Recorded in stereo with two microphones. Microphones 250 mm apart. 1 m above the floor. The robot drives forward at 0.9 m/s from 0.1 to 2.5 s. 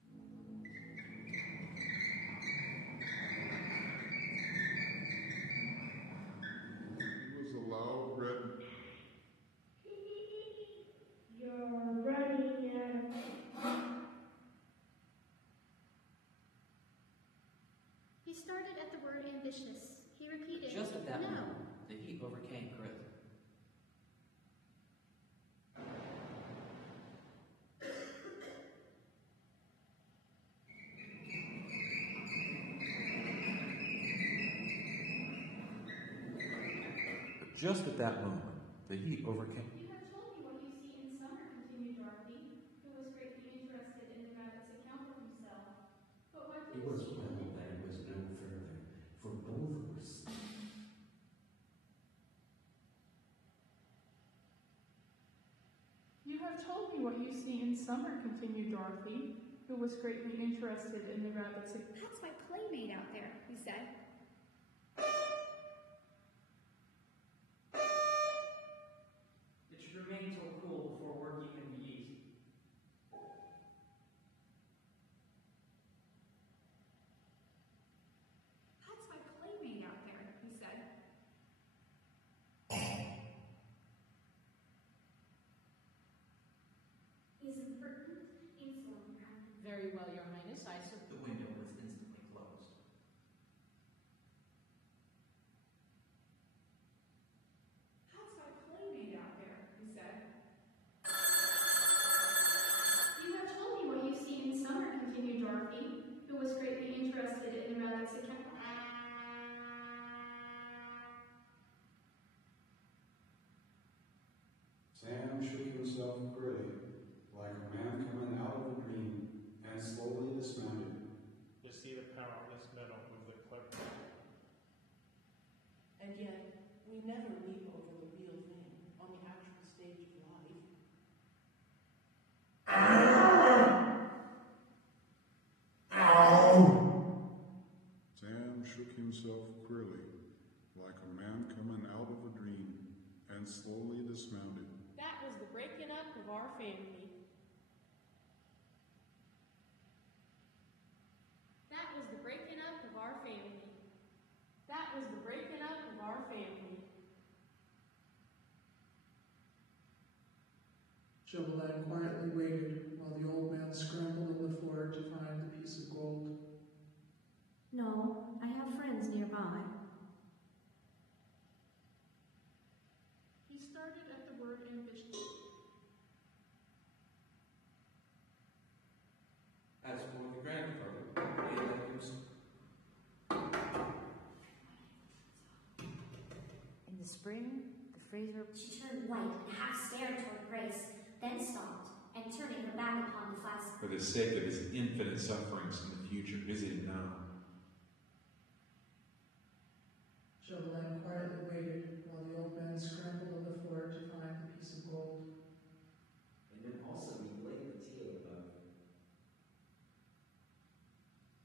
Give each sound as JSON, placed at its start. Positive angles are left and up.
{"t": 0.7, "sound": "a squeak", "side_deg": 40, "distance_m": 0.8}
{"t": 7.2, "sound": "a man speaking", "side_deg": -50, "distance_m": 0.9}
{"t": 8.6, "sound": "a child speaking", "side_deg": -35, "distance_m": 3.0}
{"t": 13.1, "sound": "sawing", "side_deg": 15, "distance_m": 0.9}
{"t": 18.3, "sound": "a woman speaking", "side_deg": 55, "distance_m": 0.7}
{"t": 20.5, "sound": "a man speaking", "side_deg": 0, "distance_m": 1.3}
{"t": 25.8, "sound": "an explosion", "side_deg": -50, "distance_m": 3.5}
{"t": 27.8, "sound": "a cough", "side_deg": 75, "distance_m": 1.6}
{"t": 30.7, "sound": "a squeak", "side_deg": 25, "distance_m": 2.0}
{"t": 37.4, "sound": "a man speaking", "side_deg": -10, "distance_m": 0.6}
{"t": 39.7, "sound": "a woman speaking", "side_deg": -35, "distance_m": 3.5}
{"t": 46.7, "sound": "a man speaking", "side_deg": 10, "distance_m": 2.5}
{"t": 50.3, "sound": "a snare drum", "side_deg": 0, "distance_m": 1.2}
{"t": 56.2, "sound": "a woman speaking", "side_deg": -10, "distance_m": 1.0}
{"t": 61.9, "sound": "a woman speaking", "side_deg": 35, "distance_m": 0.6}
{"t": 65.0, "sound": "a doorbell", "side_deg": 10, "distance_m": 2.5}
{"t": 69.7, "sound": "a man speaking", "side_deg": 45, "distance_m": 2.0}
{"t": 73.1, "sound": "a piano", "side_deg": 35, "distance_m": 3.0}
{"t": 78.8, "sound": "a woman speaking", "side_deg": 80, "distance_m": 1.1}
{"t": 82.7, "sound": "a clunk", "side_deg": -10, "distance_m": 3.5}
{"t": 87.4, "sound": "a woman speaking", "side_deg": -25, "distance_m": 3.5}
{"t": 89.6, "sound": "a woman speaking", "side_deg": 5, "distance_m": 1.1}
{"t": 91.1, "sound": "a woman speaking", "side_deg": -65, "distance_m": 2.0}
{"t": 98.1, "sound": "a woman speaking", "side_deg": 35, "distance_m": 2.5}
{"t": 101.0, "sound": "a phone ringing", "side_deg": -5, "distance_m": 0.8}
{"t": 103.2, "sound": "a woman speaking", "side_deg": 80, "distance_m": 3.0}
{"t": 108.4, "sound": "a trumpet", "side_deg": 55, "distance_m": 3.0}
{"t": 115.0, "sound": "a man speaking", "side_deg": -20, "distance_m": 3.5}
{"t": 121.6, "sound": "a man speaking", "side_deg": -25, "distance_m": 0.9}
{"t": 123.7, "sound": "a gunshot", "side_deg": -55, "distance_m": 1.1}
{"t": 126.0, "sound": "a woman speaking", "side_deg": -30, "distance_m": 1.5}
{"t": 132.7, "sound": "a shout", "side_deg": 65, "distance_m": 2.0}
{"t": 138.2, "sound": "a man speaking", "side_deg": 55, "distance_m": 0.6}
{"t": 145.0, "sound": "a woman speaking", "side_deg": 30, "distance_m": 0.7}
{"t": 151.7, "sound": "a woman speaking", "side_deg": 45, "distance_m": 0.9}
{"t": 154.7, "sound": "a woman speaking", "side_deg": -10, "distance_m": 1.4}
{"t": 161.3, "sound": "a woman speaking", "side_deg": -70, "distance_m": 1.7}
{"t": 167.7, "sound": "a woman speaking", "side_deg": 60, "distance_m": 0.7}
{"t": 173.5, "sound": "a woman speaking", "side_deg": -65, "distance_m": 0.9}
{"t": 175.1, "sound": "a cowbell", "side_deg": 25, "distance_m": 2.0}
{"t": 179.8, "sound": "a man speaking", "side_deg": 35, "distance_m": 1.8}
{"t": 181.2, "sound": "knocking", "side_deg": -65, "distance_m": 1.1}
{"t": 186.9, "sound": "a woman speaking", "side_deg": 10, "distance_m": 0.5}
{"t": 188.6, "sound": "a woman speaking", "side_deg": -5, "distance_m": 2.0}
{"t": 193.8, "sound": "a man speaking", "side_deg": -30, "distance_m": 1.1}
{"t": 200.4, "sound": "a woman speaking", "side_deg": -55, "distance_m": 3.0}
{"t": 206.5, "sound": "a man speaking", "side_deg": -35, "distance_m": 2.5}